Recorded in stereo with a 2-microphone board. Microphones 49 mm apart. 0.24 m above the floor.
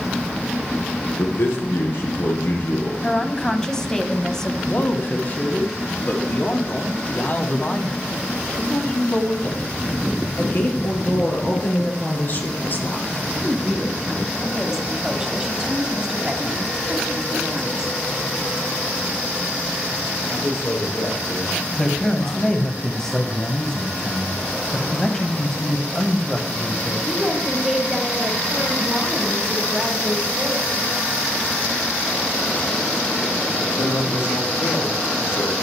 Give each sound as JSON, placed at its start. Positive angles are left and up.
{"t": 1.2, "sound": "a man speaking", "side_deg": 65, "distance_m": 3.0}
{"t": 3.0, "sound": "a woman speaking", "side_deg": 15, "distance_m": 1.2}
{"t": 4.6, "sound": "a man speaking", "side_deg": 35, "distance_m": 1.9}
{"t": 10.4, "sound": "a woman speaking", "side_deg": 45, "distance_m": 4.0}
{"t": 13.3, "sound": "a woman speaking", "side_deg": -15, "distance_m": 1.7}
{"t": 20.3, "sound": "a man speaking", "side_deg": 75, "distance_m": 6.5}
{"t": 21.8, "sound": "a man speaking", "side_deg": 15, "distance_m": 1.4}
{"t": 27.1, "sound": "a woman speaking", "side_deg": -5, "distance_m": 5.0}
{"t": 33.6, "sound": "a man speaking", "side_deg": 70, "distance_m": 3.5}